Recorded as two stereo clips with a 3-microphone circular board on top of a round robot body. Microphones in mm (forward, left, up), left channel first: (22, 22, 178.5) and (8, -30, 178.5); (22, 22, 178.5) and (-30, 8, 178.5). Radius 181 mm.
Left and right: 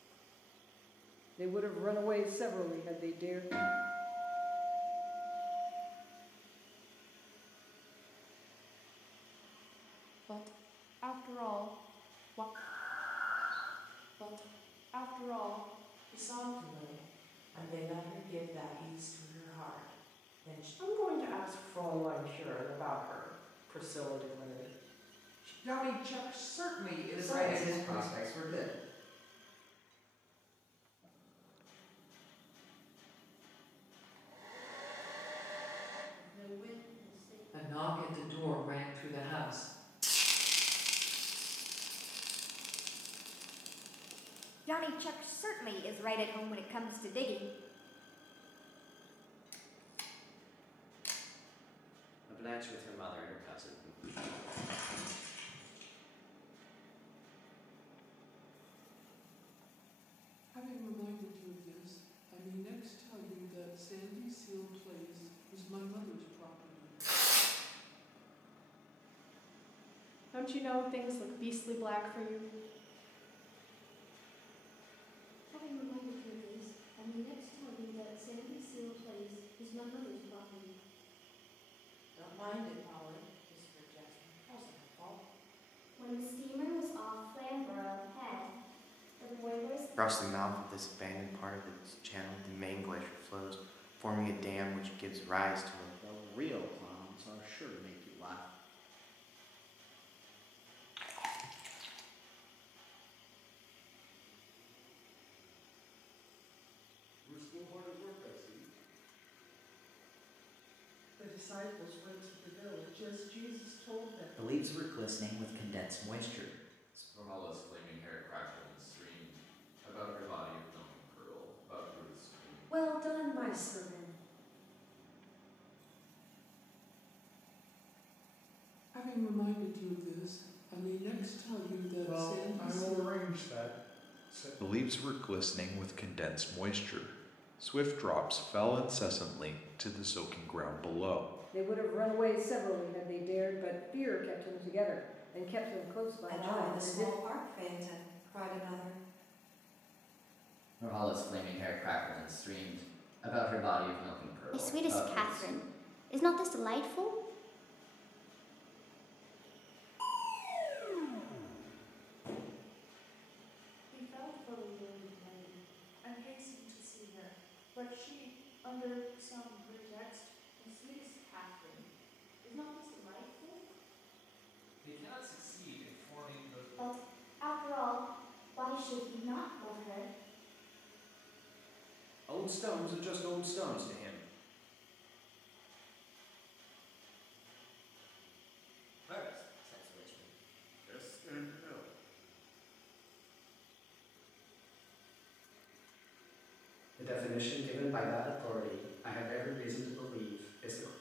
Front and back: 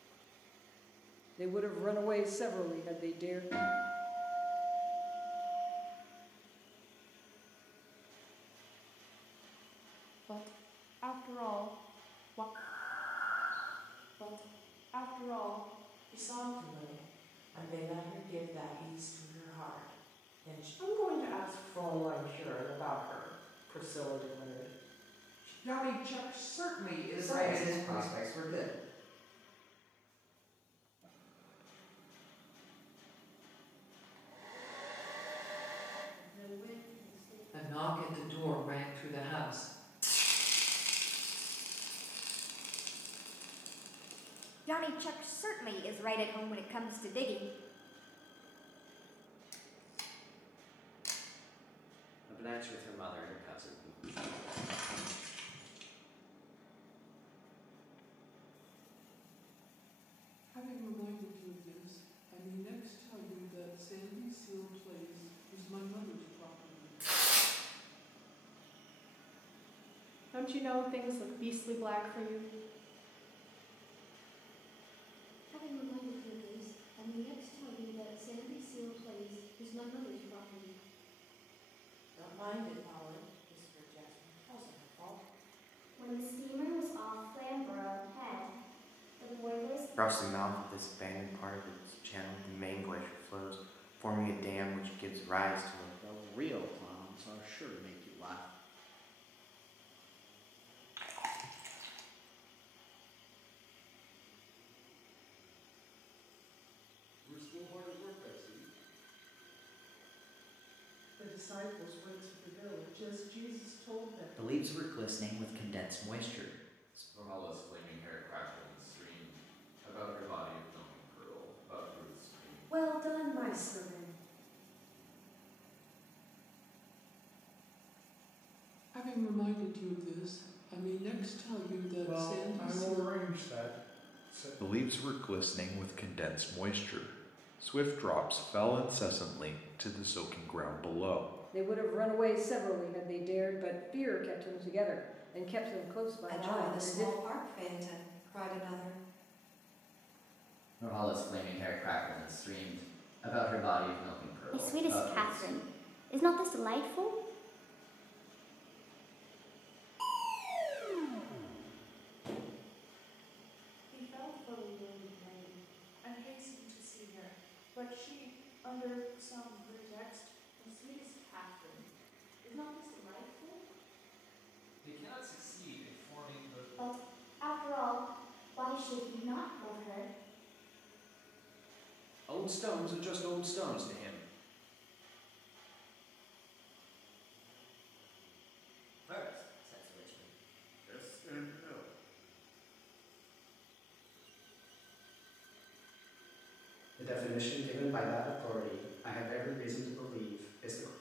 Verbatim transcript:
They would have run away severally had they dared. But after all, what? But after all, he sobbed a little, and they let her give that ease to her heart. Then she, I'm going to ask Fräulein Kjörn about her, Priscilla declared. Young Chuck certainly is right, and his prospects were good. A knock at the door rang through the house. Johnny Chuck certainly is right at home when it comes to digging. Blanche with her mother and her cousin. Having reminded you of this, I may next tell you that Sandy Seal Place is my mother's property. Don't you know things look beastly black for you? Having reminded you of this, I may next tell you that Sandy Seal Place is my mother's property. Don't mind it, Molly, whispered Jasmine. Wasn't her fault. When the steamer was off Flamborough Head, the boilers... Across the mouth of this abandoned part of its channel, the main glacier flows, forming a dam which gives rise to a... The real clowns are sure to make you laugh. We're still hard at work, I see. The disciples went to the village as Jesus told them. The leaves were glistening with condensed moisture. Valhalla's flaming hair crackled and streamed. About her body a filmy curl, about Ruth's scream. Well done, my servant. Having reminded you of this, I may next tell you that well, Sandy I will arrange that. The leaves were glistening with condensed moisture. Swift drops fell incessantly to the soaking ground below. They would have run away severally had they dared, but fear kept them together and kept them close by. Enjoy the small park, Phaeton, cried another. Norhala's flaming hair crackled and streamed about her body of milking pearl. My sweetest Catherine, is not this delightful? He felt for the wounded lady and hastened to see her. But she, under some pretext, the sweetest Catherine, is not this delightful? They cannot succeed in forming the... But, after all, why should he not love her? Old stones are just old stones to him. First, says Richmond. Yes and no. The definition given by that authority, I have every reason to believe, is the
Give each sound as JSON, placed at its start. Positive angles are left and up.
{"t": 1.4, "sound": "a woman speaking", "azimuth_deg": -70, "distance_m": 0.9}
{"t": 3.5, "sound": "a guitar", "azimuth_deg": -35, "distance_m": 2.5}
{"t": 10.3, "sound": "a woman speaking", "azimuth_deg": 20, "distance_m": 0.8}
{"t": 12.6, "sound": "breathing", "azimuth_deg": 0, "distance_m": 1.2}
{"t": 14.2, "sound": "a woman speaking", "azimuth_deg": -20, "distance_m": 1.5}
{"t": 16.1, "sound": "a woman speaking", "azimuth_deg": -160, "distance_m": 2.5}
{"t": 20.8, "sound": "a woman speaking", "azimuth_deg": -15, "distance_m": 2.5}
{"t": 25.6, "sound": "a woman speaking", "azimuth_deg": -10, "distance_m": 3.0}
{"t": 27.1, "sound": "a man speaking", "azimuth_deg": -165, "distance_m": 3.0}
{"t": 34.0, "sound": "a hair dryer", "azimuth_deg": -130, "distance_m": 0.5}
{"t": 36.1, "sound": "a man speaking", "azimuth_deg": -5, "distance_m": 3.5}
{"t": 37.5, "sound": "a woman speaking", "azimuth_deg": 55, "distance_m": 2.0}
{"t": 40.0, "sound": "frying", "azimuth_deg": -15, "distance_m": 1.0}
{"t": 44.7, "sound": "a woman speaking", "azimuth_deg": 40, "distance_m": 1.0}
{"t": 49.5, "sound": "a camera shutter", "azimuth_deg": 30, "distance_m": 0.9}
{"t": 52.3, "sound": "a man speaking", "azimuth_deg": 170, "distance_m": 1.4}
{"t": 54.0, "sound": "crumpling", "azimuth_deg": 120, "distance_m": 1.3}
{"t": 60.5, "sound": "a woman speaking", "azimuth_deg": -15, "distance_m": 1.7}
{"t": 67.0, "sound": "tearing paper", "azimuth_deg": -100, "distance_m": 1.5}
{"t": 70.3, "sound": "a woman speaking", "azimuth_deg": 145, "distance_m": 1.2}
{"t": 75.5, "sound": "a woman speaking", "azimuth_deg": 50, "distance_m": 1.7}
{"t": 82.2, "sound": "a woman speaking", "azimuth_deg": -175, "distance_m": 3.0}
{"t": 86.0, "sound": "a woman speaking", "azimuth_deg": 180, "distance_m": 3.5}
{"t": 90.0, "sound": "a man speaking", "azimuth_deg": -10, "distance_m": 1.2}
{"t": 96.0, "sound": "a man speaking", "azimuth_deg": -130, "distance_m": 1.0}
{"t": 101.0, "sound": "chewing", "azimuth_deg": 170, "distance_m": 0.8}
{"t": 107.2, "sound": "a man speaking", "azimuth_deg": 55, "distance_m": 2.5}
{"t": 111.2, "sound": "a woman speaking", "azimuth_deg": -170, "distance_m": 3.0}
{"t": 114.4, "sound": "a man speaking", "azimuth_deg": -120, "distance_m": 1.3}
{"t": 117.1, "sound": "a man speaking", "azimuth_deg": 175, "distance_m": 3.0}
{"t": 122.7, "sound": "a woman speaking", "azimuth_deg": 170, "distance_m": 2.5}
{"t": 128.9, "sound": "a woman speaking", "azimuth_deg": 85, "distance_m": 1.4}
{"t": 132.0, "sound": "a man speaking", "azimuth_deg": 150, "distance_m": 2.5}
{"t": 134.6, "sound": "a man speaking", "azimuth_deg": 15, "distance_m": 0.9}
{"t": 141.5, "sound": "a woman speaking", "azimuth_deg": 90, "distance_m": 1.0}
{"t": 146.3, "sound": "a woman speaking", "azimuth_deg": -75, "distance_m": 2.0}
{"t": 150.8, "sound": "a man speaking", "azimuth_deg": -45, "distance_m": 3.0}
{"t": 154.5, "sound": "a woman speaking", "azimuth_deg": 155, "distance_m": 1.0}
{"t": 160.0, "sound": "crushing", "azimuth_deg": 105, "distance_m": 0.6}
{"t": 163.9, "sound": "a woman speaking", "azimuth_deg": 40, "distance_m": 2.5}
{"t": 170.6, "sound": "a woman speaking", "azimuth_deg": -155, "distance_m": 2.0}
{"t": 174.8, "sound": "a man speaking", "azimuth_deg": 40, "distance_m": 3.0}
{"t": 176.8, "sound": "a woman speaking", "azimuth_deg": 40, "distance_m": 3.0}
{"t": 182.3, "sound": "a man speaking", "azimuth_deg": -115, "distance_m": 1.7}
{"t": 189.1, "sound": "a man speaking", "azimuth_deg": 155, "distance_m": 3.0}
{"t": 190.9, "sound": "a man speaking", "azimuth_deg": 0, "distance_m": 1.6}
{"t": 197.0, "sound": "a man speaking", "azimuth_deg": 25, "distance_m": 2.5}